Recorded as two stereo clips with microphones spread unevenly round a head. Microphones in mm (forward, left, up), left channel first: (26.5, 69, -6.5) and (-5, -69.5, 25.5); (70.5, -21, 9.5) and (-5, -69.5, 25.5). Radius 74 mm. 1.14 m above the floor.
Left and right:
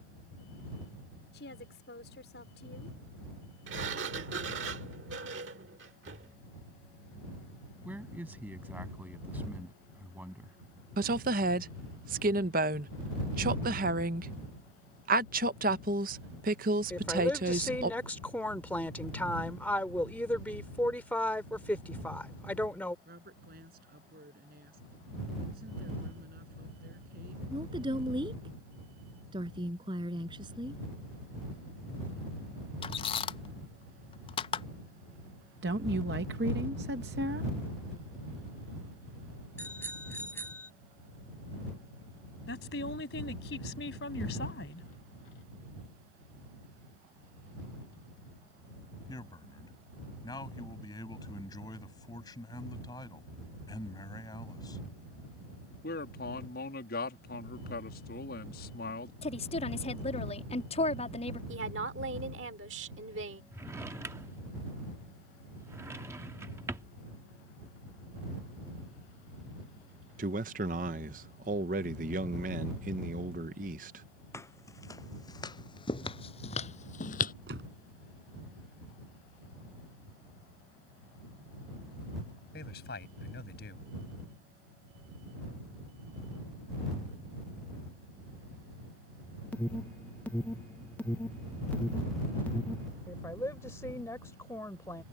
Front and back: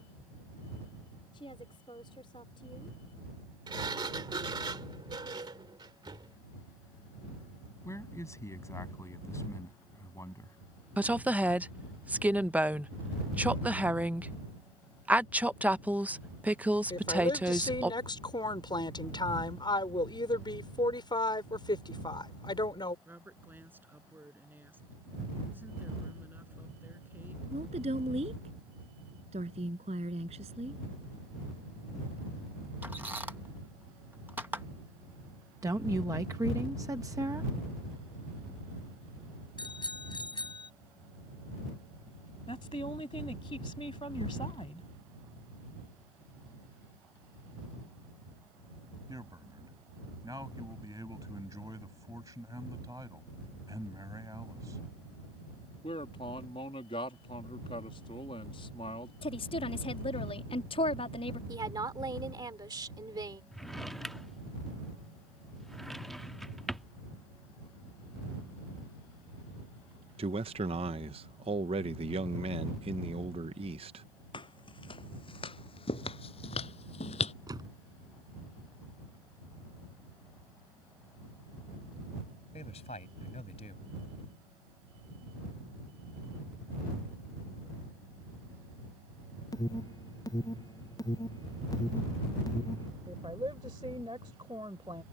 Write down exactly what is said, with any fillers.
She has exposed herself to you? Where is he exactly at this minute, I wonder? Cut off the head, skin and bone. Chop the herring. Add chopped apples, pickles, if potatoes. If I live to see next corn planting time, I will either be forty-five or fifty-five. I don't know. Robert glanced upward and asked, "Isn't there room enough up there, Kate?" Won't the dome leak? Dorothy inquired anxiously. Don't you like reading? Said Sarah. That's the only thing that keeps me from your side. Here, Bernard. Now he will be able to enjoy the fortune and the title, and marry Alice. Whereupon Mona got upon her pedestal and smiled. Teddy stood on his head literally and tore about the neighborhood. He had not lain in ambush in vain. To Western eyes, already the young men in the older East. Sailors fight, I know they do. If I live to see next corn plant.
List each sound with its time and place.
1.3 s a woman speaking: 90° left
3.7 s a sliding door: 115° right
7.8 s a man speaking: 25° right
11.0 s a woman speaking: 75° right
16.9 s a woman speaking: 5° right
23.1 s a woman speaking: 80° right
27.5 s a woman speaking: 165° right
32.8 s a squeak: 140° left
35.6 s a woman speaking: 95° right
39.6 s a bicycle bell: straight ahead
42.5 s a woman speaking: 90° left
49.1 s a man speaking: 145° left
55.8 s a man speaking: 70° left
59.2 s a woman speaking: 35° left
61.5 s a woman speaking: 105° right
63.5 s a drawer: 75° right
70.2 s a man speaking: 140° right
74.3 s footsteps: 5° left; by 77.3 s 45° left
77.5 s a door slam: 105° right
82.5 s a man speaking: 60° left
89.5 s an alarm: 5° left
93.1 s a woman speaking: 155° left